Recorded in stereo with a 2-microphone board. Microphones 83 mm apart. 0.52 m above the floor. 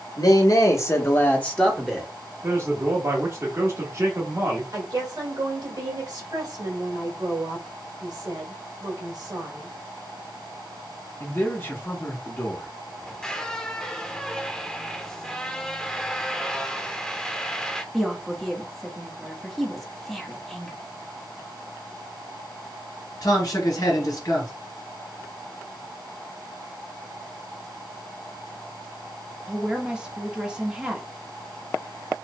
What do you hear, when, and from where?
0.2 s a man speaking: 55° left (ahead or behind), 1.2 m; by 2.1 s 5° right (ahead or behind), 1.1 m
2.4 s a man speaking: 35° right (ahead or behind), 1.1 m
4.7 s a woman speaking: 55° right (ahead or behind), 2.5 m
11.2 s a man speaking: 25° left (ahead or behind), 0.8 m
13.0 s a squeak: 5° left (ahead or behind), 0.6 m
17.9 s a woman speaking: centre (ahead or behind), 0.9 m
23.2 s a man speaking: 50° left (ahead or behind), 1.9 m
29.5 s a woman speaking: 10° right (ahead or behind), 0.8 m